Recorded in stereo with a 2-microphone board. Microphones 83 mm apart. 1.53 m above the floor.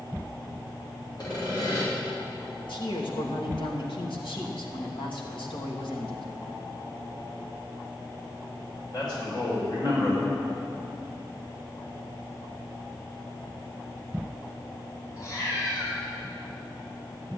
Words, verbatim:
Tears were running down the king's cheeks when at last the story was ended. That's the goal. Remember that.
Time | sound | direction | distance
1.2 | sawing | 60° left (ahead or behind) | 6.5 m
2.7 | a man speaking | 80° left | 2.5 m
8.9 | a man speaking | 55° left (ahead or behind) | 6 m
15.2 | a cat meowing | 40° left (ahead or behind) | 4.5 m